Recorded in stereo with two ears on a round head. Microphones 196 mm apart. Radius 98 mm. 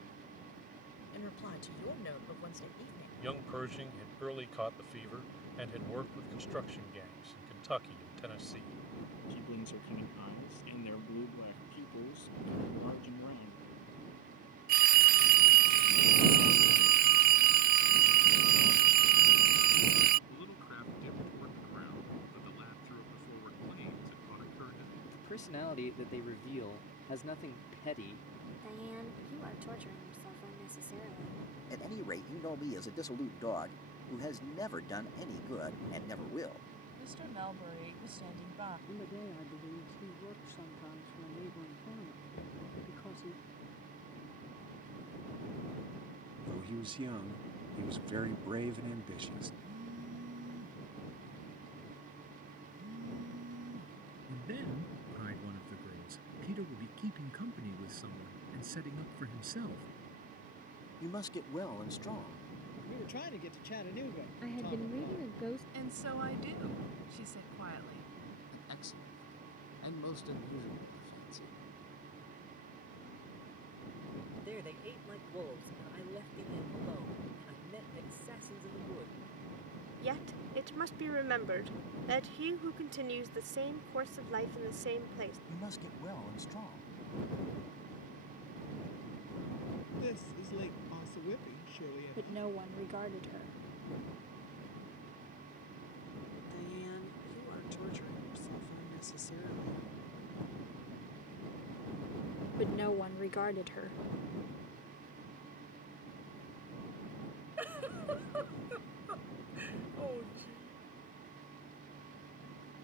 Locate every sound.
1.1 s a woman speaking: 60° left (ahead or behind)
3.2 s a man speaking: centre (ahead or behind)
9.3 s a man speaking: 80° left
14.7 s a phone ringing: 45° right (ahead or behind)
20.3 s a man speaking: 70° left (ahead or behind)
25.0 s a man speaking: 35° left (ahead or behind)
28.6 s a woman speaking: 5° right (ahead or behind)
31.7 s a man speaking: 15° left (ahead or behind)
37.0 s a woman speaking: 25° right (ahead or behind)
38.9 s a woman speaking: 15° left (ahead or behind)
42.3 s knocking: 50° left (ahead or behind)
46.4 s a man speaking: 25° right (ahead or behind)
49.6 s a phone buzzing: 60° right (ahead or behind)
54.3 s a man speaking: 45° right (ahead or behind)
61.0 s a man speaking: 20° left (ahead or behind)
62.9 s a man speaking: 45° left (ahead or behind)
64.4 s a woman speaking: 5° left (ahead or behind)
65.7 s a woman speaking: 75° right (ahead or behind)
68.5 s a man speaking: 85° left
74.5 s a man speaking: 10° right (ahead or behind)
80.0 s a woman speaking: 55° right (ahead or behind)
85.5 s a man speaking: 15° left (ahead or behind)
90.0 s a woman speaking: 70° left (ahead or behind)
92.2 s a woman speaking: 35° right (ahead or behind)
96.5 s a woman speaking: 55° left (ahead or behind)
102.6 s a woman speaking: 45° left (ahead or behind)
107.6 s a giggle: 10° right (ahead or behind)